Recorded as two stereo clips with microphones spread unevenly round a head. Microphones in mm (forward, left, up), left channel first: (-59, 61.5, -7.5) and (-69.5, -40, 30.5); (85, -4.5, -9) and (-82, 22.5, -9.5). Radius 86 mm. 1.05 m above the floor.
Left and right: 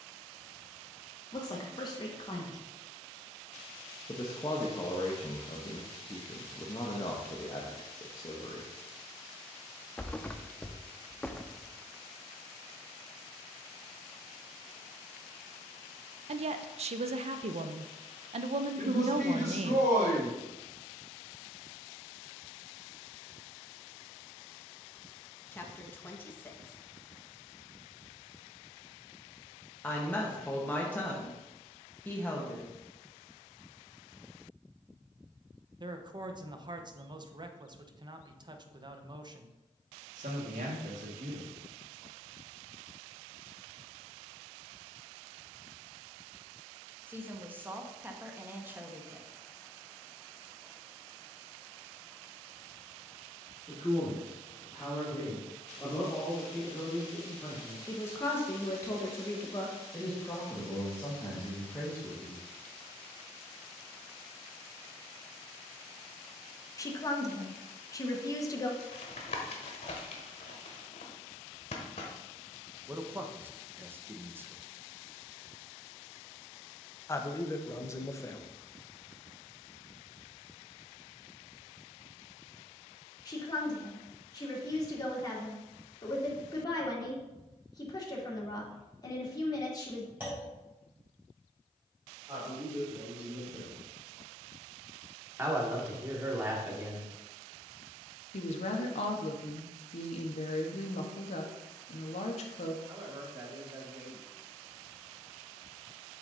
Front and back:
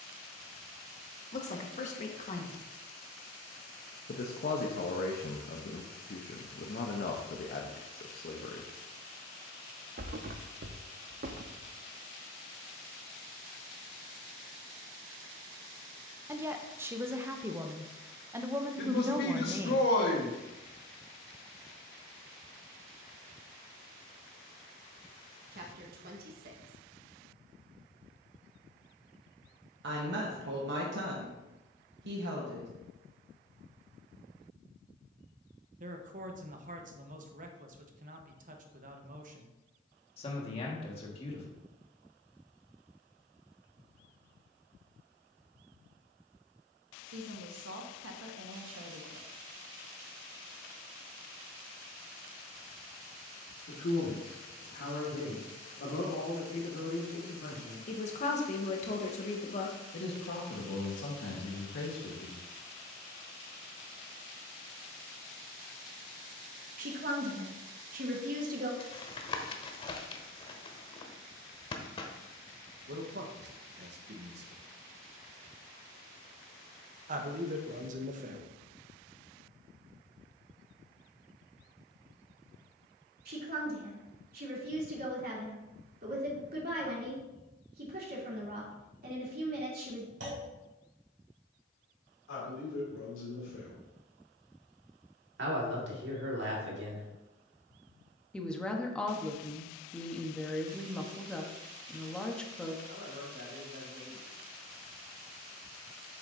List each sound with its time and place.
1.3 s a woman speaking: 40° left, 1.4 m
4.1 s a man speaking: 30° left, 0.9 m
10.0 s a thud: straight behind, 0.6 m
16.3 s a woman speaking: 115° right, 0.6 m
18.8 s a man speaking: 40° right, 1.5 m
25.5 s a woman speaking: 140° left, 1.4 m
29.8 s a woman speaking: 150° left, 1.1 m
35.8 s a man speaking: 150° right, 0.9 m
40.2 s a man speaking: 70° right, 1.7 m
47.1 s a woman speaking: 170° right, 1.4 m
53.7 s a man speaking: 5° left, 1.9 m
57.9 s a woman speaking: 35° left, 1.0 m
59.9 s a man speaking: 10° left, 1.4 m
66.8 s a woman speaking: 130° left, 1.3 m
68.8 s tapping: 40° left, 1.0 m
72.9 s a man speaking: 175° right, 1.1 m
77.1 s a man speaking: 130° left, 1.0 m
83.2 s a woman speaking: 135° left, 3 m
90.2 s a clunk: 165° right, 3 m
92.3 s a man speaking: 25° right, 3 m
95.4 s a man speaking: 160° right, 2 m
98.3 s a woman speaking: 75° left, 1.1 m
102.9 s a man speaking: 145° right, 2.5 m